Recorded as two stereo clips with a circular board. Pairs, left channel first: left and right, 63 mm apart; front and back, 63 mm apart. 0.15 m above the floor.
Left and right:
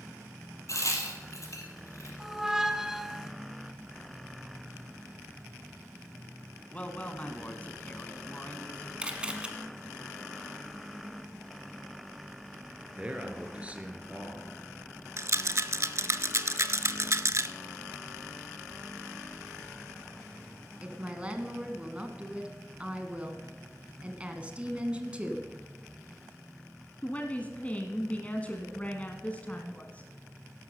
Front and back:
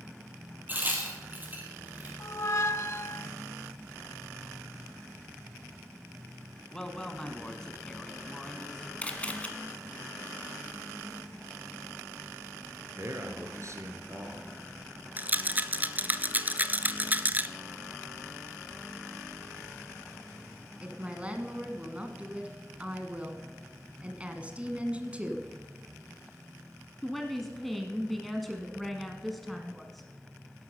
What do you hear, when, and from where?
0.7 s a crack: 120° left, 3.5 m
2.2 s a squeak: 10° right, 0.5 m
6.7 s a woman speaking: 70° left, 1.2 m
9.0 s a camera shutter: 40° right, 1.2 m
13.0 s a man speaking: 155° right, 2.0 m
15.2 s a rattle: 120° right, 0.6 m
20.8 s a woman speaking: 135° right, 1.2 m
27.0 s a woman speaking: 85° left, 1.0 m